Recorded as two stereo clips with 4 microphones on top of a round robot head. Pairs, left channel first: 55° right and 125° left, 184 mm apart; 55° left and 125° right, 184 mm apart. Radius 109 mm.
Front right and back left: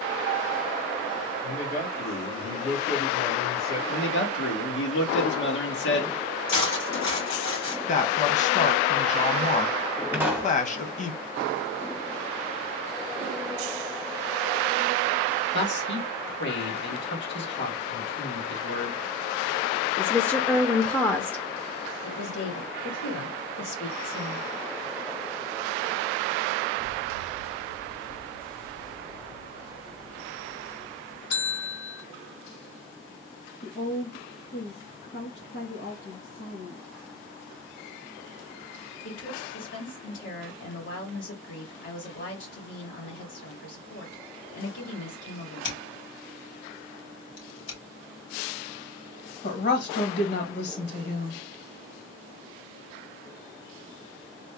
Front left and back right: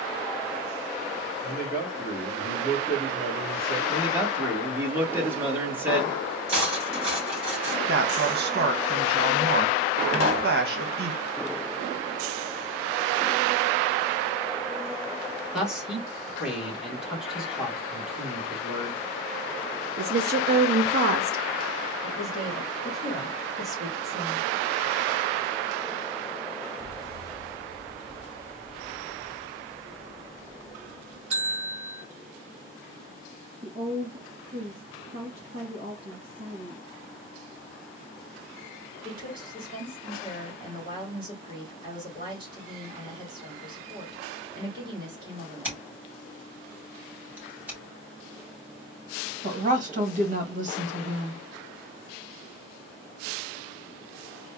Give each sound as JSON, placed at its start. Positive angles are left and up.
{"t": 1.4, "sound": "a man speaking", "azimuth_deg": -45, "distance_m": 1.8}
{"t": 3.9, "sound": "a man speaking", "azimuth_deg": -45, "distance_m": 1.6}
{"t": 6.5, "sound": "cutlery clinking", "azimuth_deg": -65, "distance_m": 2.5}
{"t": 7.9, "sound": "a man speaking", "azimuth_deg": -100, "distance_m": 1.2}
{"t": 10.1, "sound": "a pop", "azimuth_deg": 45, "distance_m": 1.1}
{"t": 15.5, "sound": "a man speaking", "azimuth_deg": -40, "distance_m": 1.5}
{"t": 20.0, "sound": "a woman speaking", "azimuth_deg": -130, "distance_m": 0.7}
{"t": 22.0, "sound": "a woman speaking", "azimuth_deg": -35, "distance_m": 2.0}
{"t": 26.8, "sound": "an explosion", "azimuth_deg": -35, "distance_m": 1.6}
{"t": 31.3, "sound": "a bell", "azimuth_deg": -75, "distance_m": 0.8}
{"t": 33.6, "sound": "a woman speaking", "azimuth_deg": -80, "distance_m": 2.0}
{"t": 39.0, "sound": "a woman speaking", "azimuth_deg": -60, "distance_m": 3.0}
{"t": 45.6, "sound": "scissors", "azimuth_deg": -45, "distance_m": 3.0}
{"t": 49.4, "sound": "a woman speaking", "azimuth_deg": -80, "distance_m": 1.6}